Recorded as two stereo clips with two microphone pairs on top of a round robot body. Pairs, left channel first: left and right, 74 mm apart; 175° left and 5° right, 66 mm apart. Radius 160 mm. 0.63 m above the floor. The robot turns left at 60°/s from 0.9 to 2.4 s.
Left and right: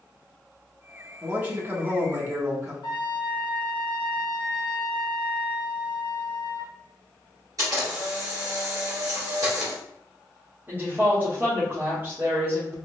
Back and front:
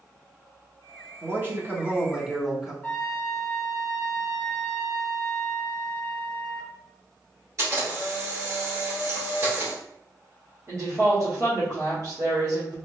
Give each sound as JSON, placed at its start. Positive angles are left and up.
{"t": 1.2, "sound": "a man speaking", "azimuth_deg": -20, "distance_m": 1.3}
{"t": 2.8, "sound": "a trumpet", "azimuth_deg": 105, "distance_m": 1.1}
{"t": 7.6, "sound": "a camera shutter", "azimuth_deg": -50, "distance_m": 2.5}
{"t": 10.7, "sound": "a woman speaking", "azimuth_deg": -35, "distance_m": 2.0}